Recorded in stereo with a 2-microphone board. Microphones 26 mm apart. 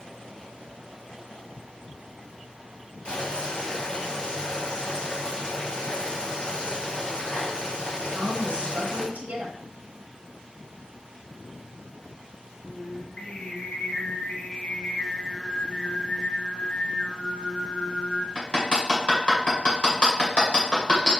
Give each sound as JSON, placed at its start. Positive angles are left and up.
{"t": 3.0, "sound": "boiling", "side_deg": 40, "distance_m": 2.0}
{"t": 8.1, "sound": "a woman speaking", "side_deg": -85, "distance_m": 1.5}
{"t": 12.7, "sound": "singing", "side_deg": 50, "distance_m": 1.2}
{"t": 18.4, "sound": "hammering", "side_deg": 45, "distance_m": 2.0}